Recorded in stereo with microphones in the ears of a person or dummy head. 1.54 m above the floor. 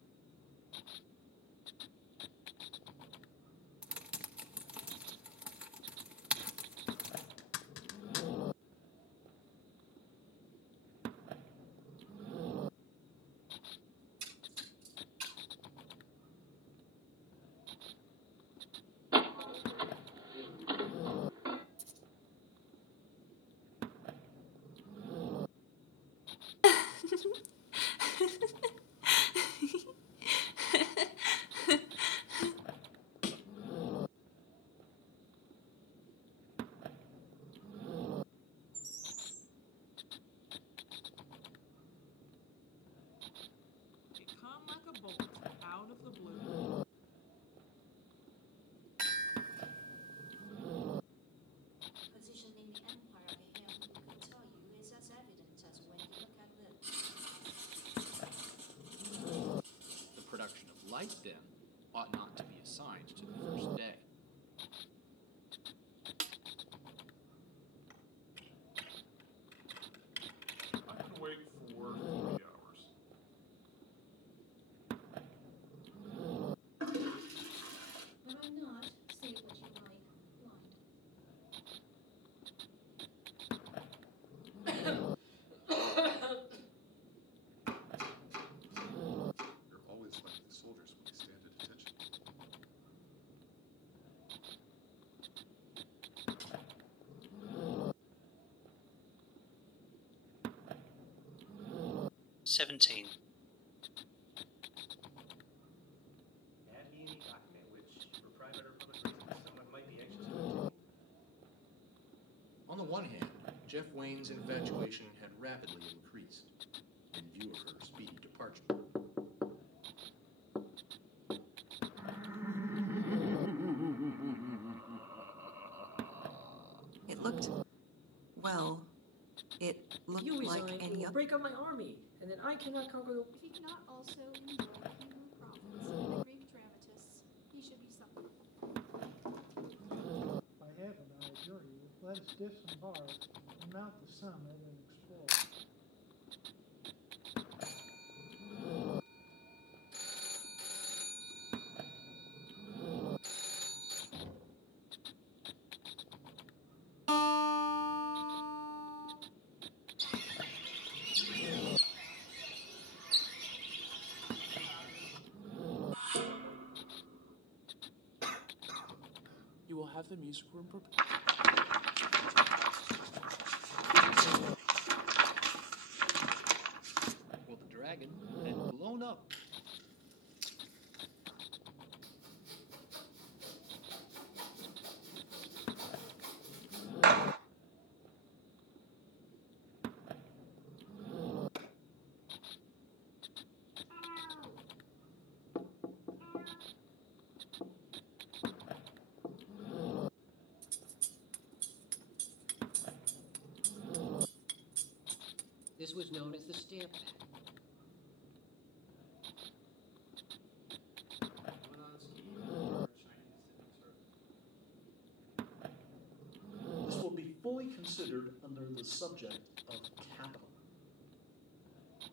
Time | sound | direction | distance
3.8 | typing on a keyboard | 10° right (ahead or behind) | 1.3 m
7.4 | a zipper | 65° left (ahead or behind) | 0.7 m
14.0 | a splash | 80° right | 9 m
19.1 | a door slam | 20° right (ahead or behind) | 0.5 m
21.8 | scissors | 35° right (ahead or behind) | 6 m
26.6 | a giggle | 65° left (ahead or behind) | 0.6 m
33.2 | a thud | 40° left (ahead or behind) | 1.8 m
38.7 | a bird | 75° right (ahead or behind) | 8 m
44.2 | a woman speaking | 60° left (ahead or behind) | 1.3 m
49.0 | a chime | 75° right (ahead or behind) | 6.5 m
52.0 | a woman speaking | 65° right (ahead or behind) | 6 m
56.8 | writing | 40° right (ahead or behind) | 5 m
60.2 | a man speaking | 50° right (ahead or behind) | 1.1 m
66.2 | a snare drum | 40° right (ahead or behind) | 0.6 m
67.9 | typing on a keyboard | 15° right (ahead or behind) | 3.5 m
70.9 | a man speaking | 50° right (ahead or behind) | 3 m
76.8 | a toilet flushing | 85° right | 4.5 m
78.2 | a woman speaking | 40° right (ahead or behind) | 9.5 m
84.7 | a cough | 80° right | 5.5 m
87.7 | chopping | 90° right | 8.5 m
89.7 | a man speaking | 85° right | 2.5 m
96.4 | a snare drum | 60° right (ahead or behind) | 6 m
102.5 | a man speaking | 5° left (ahead or behind) | 0.5 m
106.7 | a man speaking | 85° right | 5 m
112.7 | a man speaking | 70° right (ahead or behind) | 2 m
118.7 | knocking | 5° right (ahead or behind) | 0.8 m
122.0 | laughter | 15° right (ahead or behind) | 0.8 m
127.1 | a woman speaking | 85° right | 1.0 m
130.1 | a man speaking | 70° right (ahead or behind) | 3 m
133.3 | a woman speaking | 75° right (ahead or behind) | 3 m
138.2 | running footsteps | 50° right (ahead or behind) | 3.5 m
140.6 | a man speaking | 20° right (ahead or behind) | 1.9 m
145.3 | a camera shutter | 55° left (ahead or behind) | 0.8 m
147.6 | a phone ringing | 30° right (ahead or behind) | 3.5 m
154.1 | knocking | 35° right (ahead or behind) | 1.8 m
157.1 | a guitar | 40° right (ahead or behind) | 4 m
160.0 | a bird | 60° right (ahead or behind) | 2.0 m
165.9 | dishes clattering | 35° right (ahead or behind) | 0.7 m
168.2 | a cough | 65° right (ahead or behind) | 5 m
169.7 | a woman speaking | 25° right (ahead or behind) | 0.6 m
171.0 | a rattle | 70° right (ahead or behind) | 1.0 m
177.5 | a man speaking | 50° right (ahead or behind) | 1.0 m
179.3 | tearing paper | 60° right (ahead or behind) | 6 m
182.0 | sawing | 60° right (ahead or behind) | 6.5 m
187.0 | a gunshot | 50° right (ahead or behind) | 0.6 m
191.6 | a clap | 35° right (ahead or behind) | 3.5 m
193.8 | a cat meowing | 65° right (ahead or behind) | 5 m
195.6 | knocking | 15° left (ahead or behind) | 1.5 m
200.6 | scissors | 55° right (ahead or behind) | 0.7 m
205.8 | a man speaking | 10° right (ahead or behind) | 1.5 m
211.6 | a man speaking | 65° right (ahead or behind) | 6.5 m
216.9 | a man speaking | 15° right (ahead or behind) | 3 m